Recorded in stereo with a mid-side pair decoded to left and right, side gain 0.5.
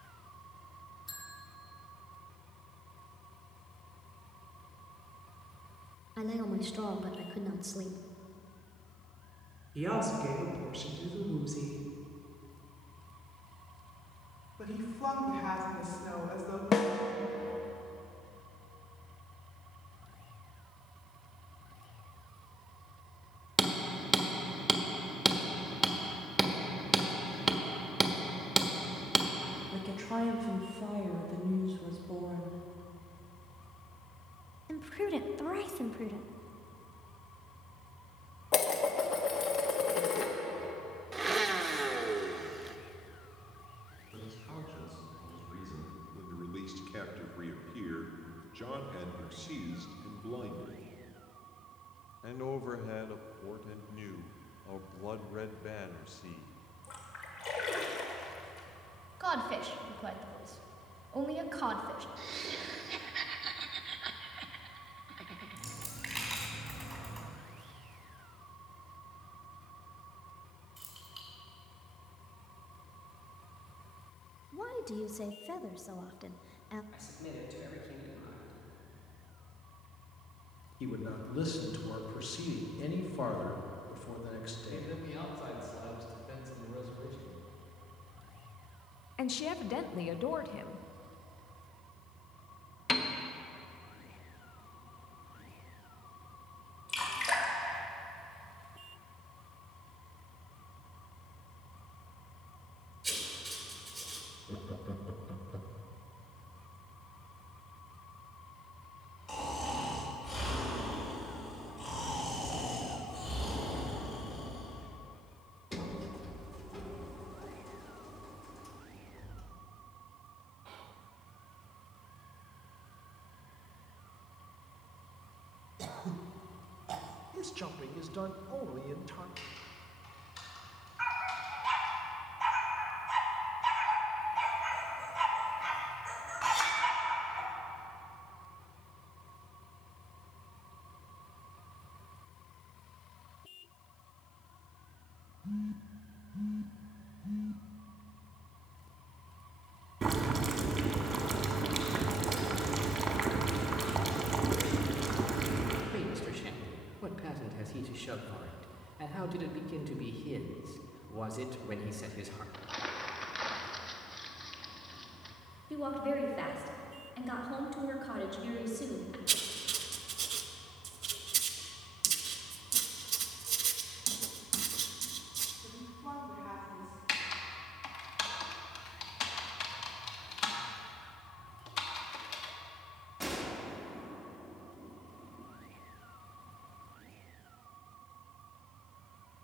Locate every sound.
1.1 s a bell: 20° left, 1.4 m
6.2 s a woman speaking: 10° right, 1.3 m
9.8 s a woman speaking: 15° right, 3 m
14.6 s a woman speaking: 40° left, 3 m
16.7 s a snare drum: 45° left, 1.0 m
23.6 s hammering: 15° right, 1.3 m
29.7 s a woman speaking: straight ahead, 1.2 m
34.7 s a woman speaking: 5° left, 0.9 m
38.5 s dishes clattering: 55° left, 1.0 m
41.1 s a blender: 20° right, 0.9 m
44.1 s a man speaking: 10° right, 4 m
46.1 s a man speaking: 5° left, 1.7 m
52.2 s a man speaking: 65° left, 0.6 m
56.8 s a splash: 55° left, 1.5 m
59.2 s a woman speaking: 30° right, 1.3 m
62.2 s laughter: 45° right, 0.6 m
65.6 s a dropped coin: 10° right, 3 m
70.8 s keys jangling: 5° right, 3 m
74.5 s a woman speaking: 15° left, 0.7 m
76.9 s a man speaking: 65° left, 3 m
80.8 s a man speaking: 60° left, 1.6 m
84.7 s a man speaking: 45° left, 3.5 m
89.2 s a woman speaking: 65° left, 0.6 m
92.9 s a piano: 30° left, 1.1 m
96.9 s dripping: 35° left, 2.5 m
103.0 s writing: 15° right, 3 m
104.5 s laughter: 10° right, 0.9 m
109.3 s snoring: 30° left, 4 m
115.7 s a sliding door: 10° left, 1.4 m
120.7 s whispering: 65° right, 0.6 m
125.8 s throat clearing: 60° right, 0.8 m
127.3 s a man speaking: 30° right, 1.0 m
129.4 s typing on a keyboard: 45° left, 3.5 m
131.0 s a dog barking: straight ahead, 2.5 m
136.4 s a clink: 10° left, 3 m
145.4 s a phone buzzing: 10° left, 0.7 m
150.0 s boiling: 40° right, 1.2 m
155.9 s a man speaking: 5° right, 1.5 m
162.5 s crumpling: 10° left, 1.3 m
165.7 s a woman speaking: 10° left, 2.5 m
169.3 s writing: 55° right, 0.8 m
175.6 s a woman speaking: 10° left, 3 m
177.1 s typing on a keyboard: 55° left, 1.4 m
183.2 s a gunshot: straight ahead, 1.3 m